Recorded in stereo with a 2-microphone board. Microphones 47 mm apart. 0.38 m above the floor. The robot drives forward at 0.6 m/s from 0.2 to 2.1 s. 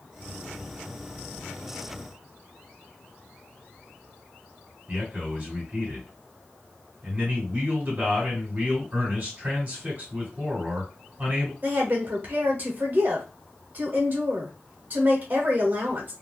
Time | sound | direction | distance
4.9 | a man speaking | 30° right (ahead or behind) | 1.5 m
11.6 | a woman speaking | 40° right (ahead or behind) | 1.1 m